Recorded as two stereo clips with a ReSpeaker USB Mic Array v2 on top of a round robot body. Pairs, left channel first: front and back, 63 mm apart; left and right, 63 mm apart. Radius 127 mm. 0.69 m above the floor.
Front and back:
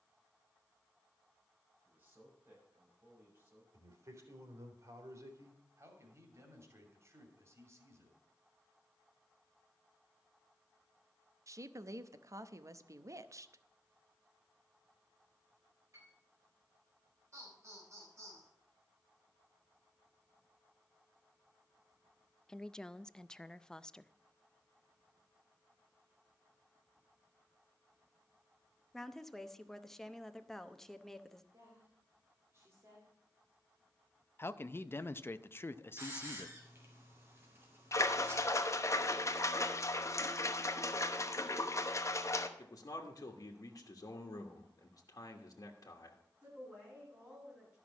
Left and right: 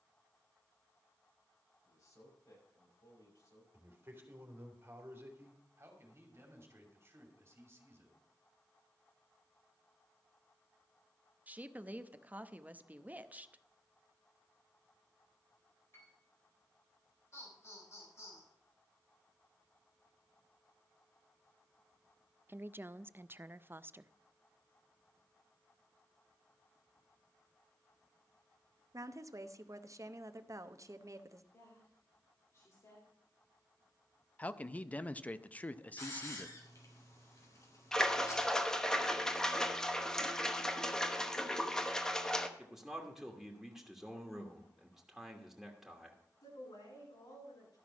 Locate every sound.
1.9 s a man speaking: 120° left, 5.5 m
3.7 s a man speaking: 145° right, 3 m
5.8 s a man speaking: 135° right, 3 m
11.5 s a woman speaking: 150° right, 0.8 m
15.9 s a piano: 145° left, 3.5 m
17.3 s laughter: 140° left, 4.5 m
22.5 s a woman speaking: 70° right, 0.5 m
28.9 s a woman speaking: 80° right, 0.9 m
31.5 s a woman speaking: 135° left, 3 m
34.4 s a man speaking: 35° left, 0.6 m
36.0 s a hiss: 130° left, 3 m
37.9 s a splash: 15° left, 1.2 m
42.6 s a man speaking: 5° right, 1.4 m
46.4 s a woman speaking: 110° left, 8 m